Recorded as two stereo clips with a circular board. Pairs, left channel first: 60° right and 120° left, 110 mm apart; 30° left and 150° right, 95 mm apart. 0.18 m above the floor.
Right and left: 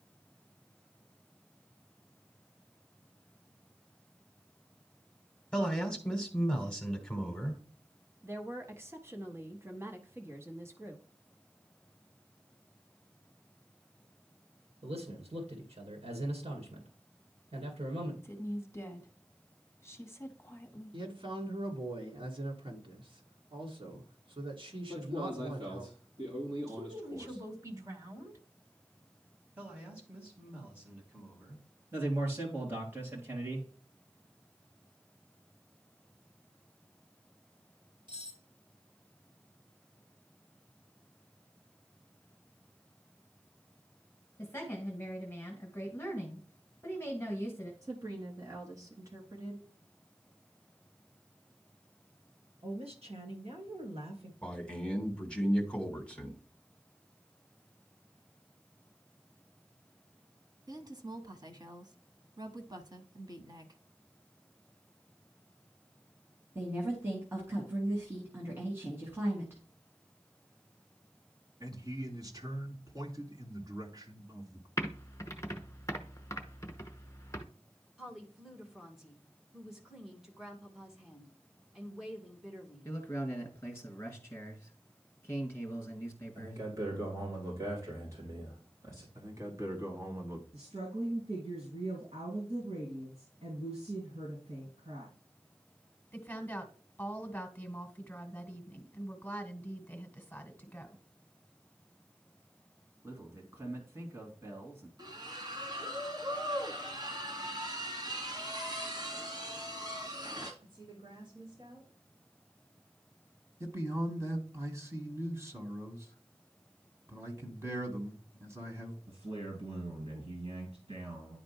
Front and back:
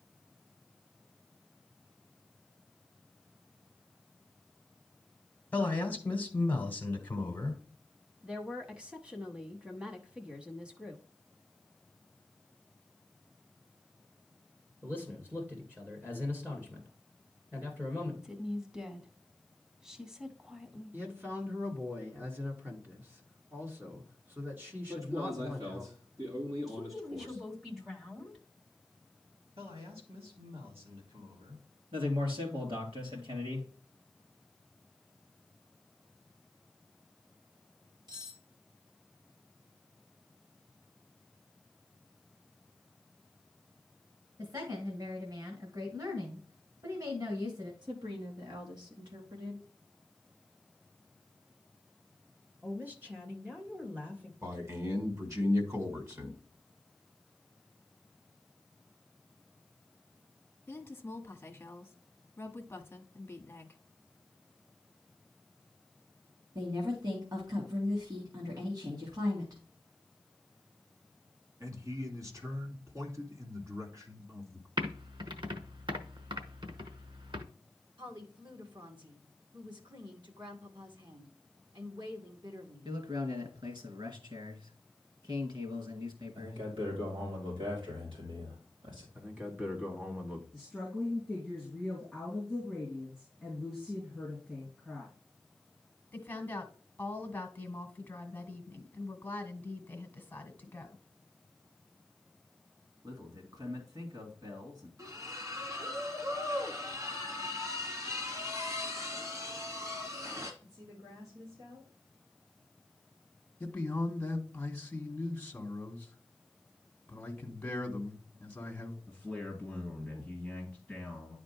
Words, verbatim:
Shall I ask Miss Mallison to come over? There were exceptionally dramatic figures in this group. The listeners looked at each other as in astonishment, and after a moment... Sydney is dead, she said quietly. He had found her a boy as an apprentice, also, so that she should Such not want out. The only honest course. We shall both be drowned? Shall I ask Miss Mallison to come over? Nothing more simple, Doctor, said Kennedy. The second had married a man of great learning, but he made no use of it. Sabrina, the eldest, interpreted. Oh, Miss Channing, now you are laughing. By Anne Virginia Culbertson. Fill into small pâté shells, rub with butter and beaten egg. They never think of covering the feet under any change of climate. And he, in his turn, pointed in the direction of the group. Polly flew to Phronsie, who was clinging to Grandpapa's hand and wailing bitterly. He looked around in a place of rush chairs, cane tables, and newspapers. I think I'd better go home and look after Antonia. I said, I think I'd better go home and look. The struggling figures reeled out of the radiance, and Lucy had heard a faint cry. They found out all about the Amalfi Drive that evening, and were glad indeed they had decided to go. Little did Clement think of bells and... See the grass missed out? Yet beyond that I see new sorrows, but I can bear them as I have. The flare bloomed and he yanked down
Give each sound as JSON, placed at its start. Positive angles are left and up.
{"t": 5.5, "sound": "a man speaking", "azimuth_deg": 5, "distance_m": 1.3}
{"t": 8.2, "sound": "a woman speaking", "azimuth_deg": 145, "distance_m": 1.0}
{"t": 14.8, "sound": "a man speaking", "azimuth_deg": 140, "distance_m": 3.0}
{"t": 18.2, "sound": "a woman speaking", "azimuth_deg": -75, "distance_m": 1.1}
{"t": 20.9, "sound": "a man speaking", "azimuth_deg": 145, "distance_m": 2.0}
{"t": 24.9, "sound": "a man speaking", "azimuth_deg": 160, "distance_m": 4.0}
{"t": 26.7, "sound": "a woman speaking", "azimuth_deg": 125, "distance_m": 1.7}
{"t": 29.6, "sound": "a man speaking", "azimuth_deg": -160, "distance_m": 4.0}
{"t": 31.9, "sound": "a man speaking", "azimuth_deg": -170, "distance_m": 3.5}
{"t": 38.1, "sound": "cutlery clinking", "azimuth_deg": 165, "distance_m": 5.5}
{"t": 44.4, "sound": "a woman speaking", "azimuth_deg": -120, "distance_m": 1.6}
{"t": 47.8, "sound": "a woman speaking", "azimuth_deg": 175, "distance_m": 3.0}
{"t": 52.6, "sound": "a woman speaking", "azimuth_deg": 140, "distance_m": 3.0}
{"t": 54.4, "sound": "a man speaking", "azimuth_deg": -135, "distance_m": 1.6}
{"t": 60.7, "sound": "a woman speaking", "azimuth_deg": 85, "distance_m": 1.3}
{"t": 66.5, "sound": "a woman speaking", "azimuth_deg": -175, "distance_m": 1.9}
{"t": 71.6, "sound": "a man speaking", "azimuth_deg": 165, "distance_m": 2.5}
{"t": 74.8, "sound": "typing on a keyboard", "azimuth_deg": -120, "distance_m": 1.0}
{"t": 78.0, "sound": "a woman speaking", "azimuth_deg": -155, "distance_m": 2.0}
{"t": 82.8, "sound": "a man speaking", "azimuth_deg": -125, "distance_m": 3.0}
{"t": 86.3, "sound": "a man speaking", "azimuth_deg": -175, "distance_m": 4.5}
{"t": 89.2, "sound": "a man speaking", "azimuth_deg": 155, "distance_m": 1.4}
{"t": 90.5, "sound": "a woman speaking", "azimuth_deg": 130, "distance_m": 3.0}
{"t": 96.1, "sound": "a woman speaking", "azimuth_deg": -10, "distance_m": 1.5}
{"t": 103.0, "sound": "a man speaking", "azimuth_deg": 180, "distance_m": 2.0}
{"t": 105.0, "sound": "a splash", "azimuth_deg": 165, "distance_m": 2.5}
{"t": 110.6, "sound": "a woman speaking", "azimuth_deg": 160, "distance_m": 5.5}
{"t": 113.6, "sound": "a man speaking", "azimuth_deg": 85, "distance_m": 1.7}
{"t": 119.1, "sound": "a man speaking", "azimuth_deg": 125, "distance_m": 3.0}